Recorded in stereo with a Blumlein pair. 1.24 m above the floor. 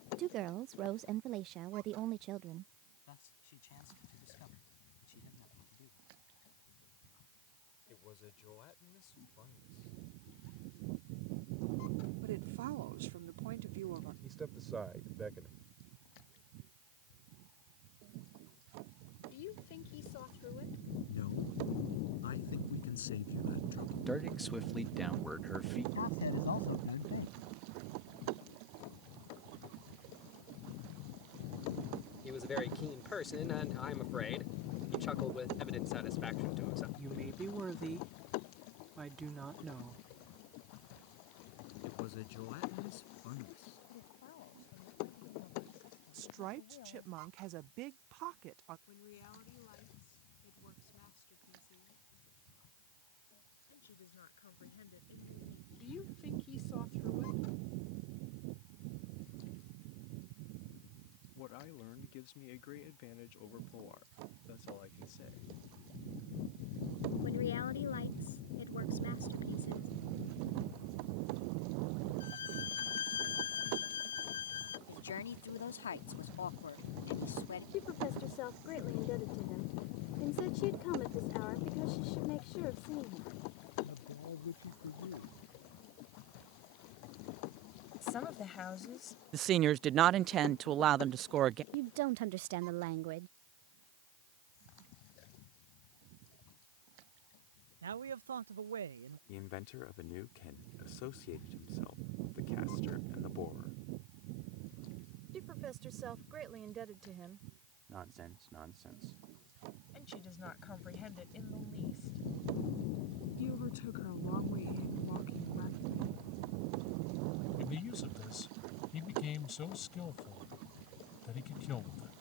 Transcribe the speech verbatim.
The two girls, Rose and Felicia, were the only children. Thus, she chanced to discover that she had nothing to do with it. It was a gelatinous fungus. But it follows from the point of view of a... He stepped aside, beckoning. Do you think he saw through it? No. I think we can save you that trouble. Darting swiftly downward, her feet... Cat's head is also kind of big. He was a very keen person, and I'm afraid he chuckled with evident satisfaction to himself. You may be worthy. I do not know. It was a gelatinous fungus. Striped chipmunk has a big pocket on... When reality lights, it works masterpieces. Since she does not comprehend it, it... Do you think he saw through it? What I learned gives me a great advantage over Pilar. That's all I can say. When reality lights, it works masterpieces. His journey through those heights was awkward and sweaty. She professed herself greatly indebted to him, and said she had come at this hour because she should make sure of seeing him. A ball written for you. Some of the houses... The seniors did not intend to allow them to score again. You don't understand the language. Now we have thought of a way in... The inventor of a new kin associated himself with the caster and the borer. She professed herself greatly indebted to him. Nonsense, nonsense. And she does not comprehend it in the least. He overtook her a long way in walking rapidly. In the use of this, he became so skillful that he could kill with it.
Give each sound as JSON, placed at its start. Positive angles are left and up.
{"t": 0.2, "sound": "a woman speaking", "azimuth_deg": -35}
{"t": 3.1, "sound": "a man speaking", "azimuth_deg": 50}
{"t": 7.9, "sound": "a man speaking", "azimuth_deg": 40}
{"t": 12.2, "sound": "a woman speaking", "azimuth_deg": -55}
{"t": 14.2, "sound": "a man speaking", "azimuth_deg": -15}
{"t": 19.2, "sound": "a woman speaking", "azimuth_deg": 50}
{"t": 21.1, "sound": "a man speaking", "azimuth_deg": 65}
{"t": 24.1, "sound": "a man speaking", "azimuth_deg": 0}
{"t": 25.9, "sound": "a man speaking", "azimuth_deg": 70}
{"t": 32.2, "sound": "a man speaking", "azimuth_deg": 20}
{"t": 37.0, "sound": "a woman speaking", "azimuth_deg": -15}
{"t": 41.8, "sound": "a man speaking", "azimuth_deg": 50}
{"t": 43.9, "sound": "a woman speaking", "azimuth_deg": 55}
{"t": 46.1, "sound": "a woman speaking", "azimuth_deg": -40}
{"t": 48.9, "sound": "a woman speaking", "azimuth_deg": 50}
{"t": 53.7, "sound": "a woman speaking", "azimuth_deg": 60}
{"t": 55.7, "sound": "a woman speaking", "azimuth_deg": 30}
{"t": 61.4, "sound": "a man speaking", "azimuth_deg": 45}
{"t": 67.2, "sound": "a woman speaking", "azimuth_deg": 65}
{"t": 72.2, "sound": "a violin", "azimuth_deg": 60}
{"t": 74.9, "sound": "a woman speaking", "azimuth_deg": 65}
{"t": 77.7, "sound": "a woman speaking", "azimuth_deg": 40}
{"t": 83.8, "sound": "a man speaking", "azimuth_deg": 65}
{"t": 88.0, "sound": "a woman speaking", "azimuth_deg": 25}
{"t": 89.3, "sound": "a woman speaking", "azimuth_deg": -30}
{"t": 91.7, "sound": "a woman speaking", "azimuth_deg": -50}
{"t": 97.8, "sound": "a man speaking", "azimuth_deg": -70}
{"t": 99.3, "sound": "a man speaking", "azimuth_deg": 45}
{"t": 105.3, "sound": "a woman speaking", "azimuth_deg": -25}
{"t": 107.9, "sound": "a man speaking", "azimuth_deg": -25}
{"t": 109.9, "sound": "a woman speaking", "azimuth_deg": 25}
{"t": 113.4, "sound": "a woman speaking", "azimuth_deg": 55}
{"t": 117.6, "sound": "a man speaking", "azimuth_deg": 30}